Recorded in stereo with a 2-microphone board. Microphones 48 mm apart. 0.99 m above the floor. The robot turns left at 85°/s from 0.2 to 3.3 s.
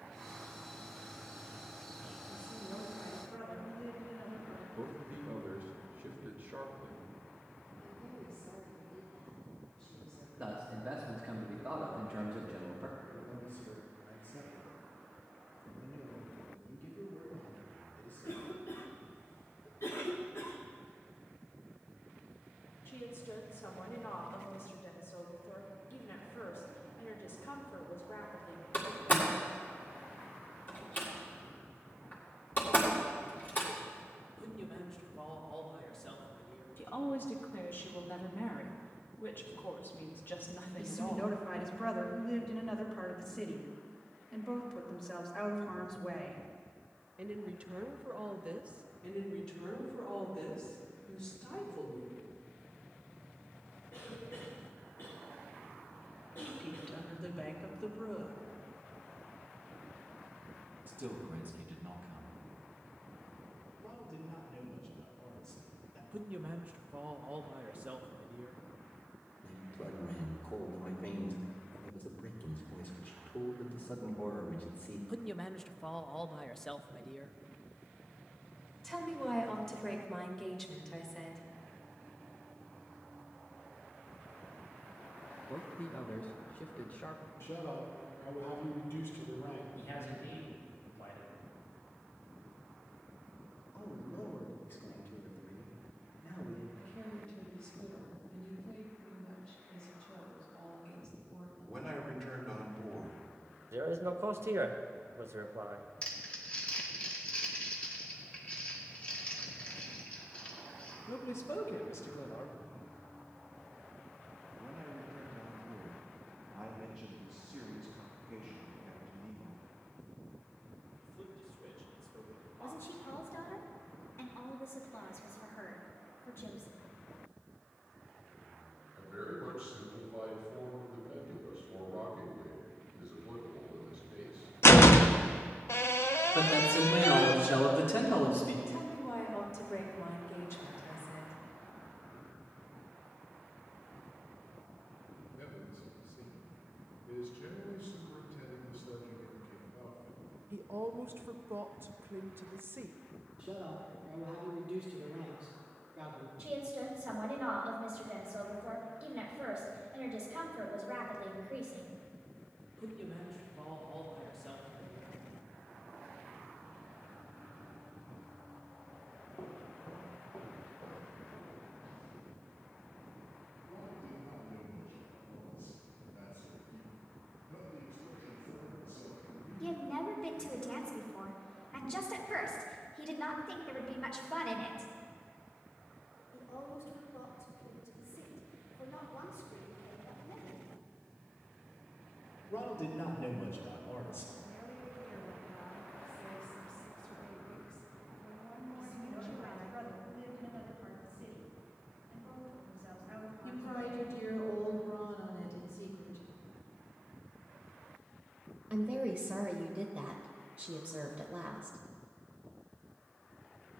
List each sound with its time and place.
2.3 s a woman speaking: 155° left, 3.5 m; by 4.7 s 65° left, 3.5 m
4.8 s a man speaking: 35° right (ahead or behind), 1.6 m
7.8 s a woman speaking: 25° left (ahead or behind), 2 m
10.4 s a man speaking: 20° right (ahead or behind), 1.4 m
13.0 s a man speaking: 45° left (ahead or behind), 2.5 m
18.2 s a cough: 70° left (ahead or behind), 1.7 m
22.9 s a woman speaking: 55° left (ahead or behind), 2 m
28.7 s a door slam: 40° left (ahead or behind), 2 m
34.4 s a man speaking: 10° left (ahead or behind), 2 m
36.8 s a woman speaking: 45° left (ahead or behind), 1.6 m
40.8 s a woman speaking: 15° left (ahead or behind), 1.9 m
47.2 s a woman speaking: 25° right (ahead or behind), 0.8 m
49.0 s a woman speaking: 20° left (ahead or behind), 3 m
53.9 s a cough: 65° left (ahead or behind), 1.9 m
56.4 s a woman speaking: 15° left (ahead or behind), 1.9 m
60.9 s a man speaking: 40° right (ahead or behind), 2 m
63.8 s a man speaking: 15° left (ahead or behind), 3 m
66.1 s a man speaking: 30° right (ahead or behind), 0.5 m
69.4 s a man speaking: 35° left (ahead or behind), 2 m
75.1 s a man speaking: 10° left (ahead or behind), 0.5 m
78.8 s a woman speaking: 5° left (ahead or behind), 1.5 m
85.5 s a man speaking: 30° left (ahead or behind), 1.0 m
87.4 s a man speaking: 70° left (ahead or behind), 3 m
89.8 s a man speaking: 75° left (ahead or behind), 4.5 m
93.7 s a man speaking: 50° left (ahead or behind), 2.5 m
96.8 s a woman speaking: 20° left (ahead or behind), 5 m
101.6 s a man speaking: 5° left (ahead or behind), 2.5 m
103.7 s a man speaking: 65° right (ahead or behind), 0.8 m
106.0 s crumpling: 25° left (ahead or behind), 1.5 m
111.1 s a man speaking: 70° left (ahead or behind), 1.2 m
114.5 s a man speaking: 10° right (ahead or behind), 1.3 m
121.0 s a man speaking: 10° left (ahead or behind), 3.5 m
122.6 s a woman speaking: 60° left (ahead or behind), 1.8 m
129.0 s a man speaking: 20° right (ahead or behind), 4.5 m
134.6 s a door slam: 65° left (ahead or behind), 0.5 m
136.3 s a man speaking: 60° left (ahead or behind), 2.5 m
138.7 s a woman speaking: 70° left (ahead or behind), 2.5 m
145.4 s a man speaking: 65° left (ahead or behind), 2.5 m
150.5 s a woman speaking: 50° right (ahead or behind), 0.7 m
153.4 s a man speaking: 25° right (ahead or behind), 1.8 m
156.4 s a woman speaking: 20° right (ahead or behind), 3.5 m
162.8 s a man speaking: centre (ahead or behind), 2 m
169.4 s footsteps: 65° left (ahead or behind), 2 m; by 172.2 s 20° left (ahead or behind), 4.5 m
173.7 s a man speaking: 40° left (ahead or behind), 5 m
179.6 s a woman speaking: 20° left (ahead or behind), 1.9 m
186.3 s a woman speaking: 80° left, 3 m
192.5 s a man speaking: 65° left (ahead or behind), 2.5 m
194.4 s a woman speaking: 25° left (ahead or behind), 1.3 m
198.7 s a woman speaking: 25° right (ahead or behind), 5 m
203.4 s a woman speaking: 80° left, 2.5 m
208.7 s a woman speaking: 20° right (ahead or behind), 1.0 m